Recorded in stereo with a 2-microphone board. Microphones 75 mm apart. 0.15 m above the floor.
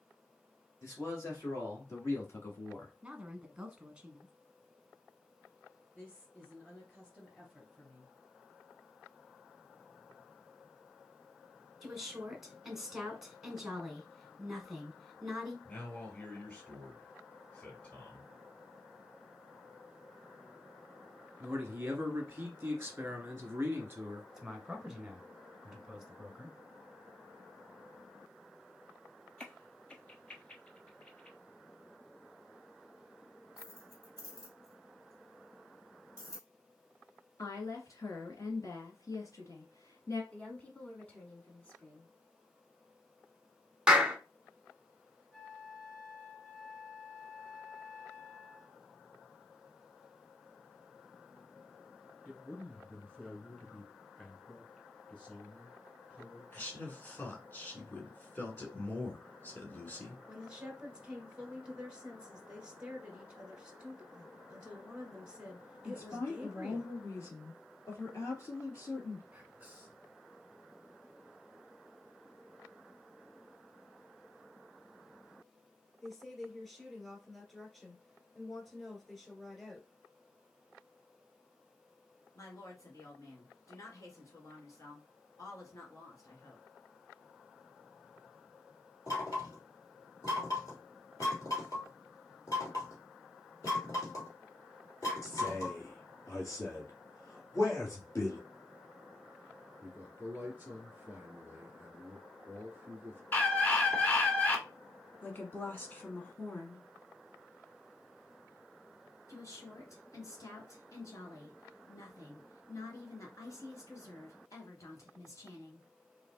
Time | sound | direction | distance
0.8 | a man speaking | 45° left (ahead or behind) | 2.5 m
3.0 | a woman speaking | 15° right (ahead or behind) | 1.3 m
6.0 | a woman speaking | 25° left (ahead or behind) | 3 m
11.8 | a woman speaking | 5° right (ahead or behind) | 1.6 m
15.6 | a man speaking | 15° left (ahead or behind) | 2.5 m
21.4 | a man speaking | 30° right (ahead or behind) | 1.8 m
24.4 | a man speaking | 10° right (ahead or behind) | 1.0 m
29.4 | a crack | 15° left (ahead or behind) | 0.8 m
33.6 | keys jangling | 55° left (ahead or behind) | 2.5 m
37.4 | a woman speaking | 50° left (ahead or behind) | 1.5 m
40.3 | a woman speaking | 15° left (ahead or behind) | 1.1 m
43.9 | a clap | 15° right (ahead or behind) | 0.9 m
45.3 | a flute | 10° left (ahead or behind) | 2.5 m
52.2 | a man speaking | 15° left (ahead or behind) | 2.0 m
56.5 | a man speaking | 25° left (ahead or behind) | 1.7 m
60.3 | a woman speaking | 15° right (ahead or behind) | 1.1 m
65.8 | a woman speaking | 40° left (ahead or behind) | 2.5 m
69.3 | whispering | 25° right (ahead or behind) | 1.3 m
76.0 | a woman speaking | 5° left (ahead or behind) | 3 m
82.3 | a woman speaking | 45° left (ahead or behind) | 1.9 m
89.1 | knocking | 50° left (ahead or behind) | 3 m
95.2 | a man speaking | 45° left (ahead or behind) | 2 m
99.8 | a man speaking | 25° right (ahead or behind) | 1.9 m
103.3 | a scream | 25° left (ahead or behind) | 1.3 m
105.2 | a woman speaking | 25° left (ahead or behind) | 1.3 m
109.3 | a woman speaking | 45° left (ahead or behind) | 2.0 m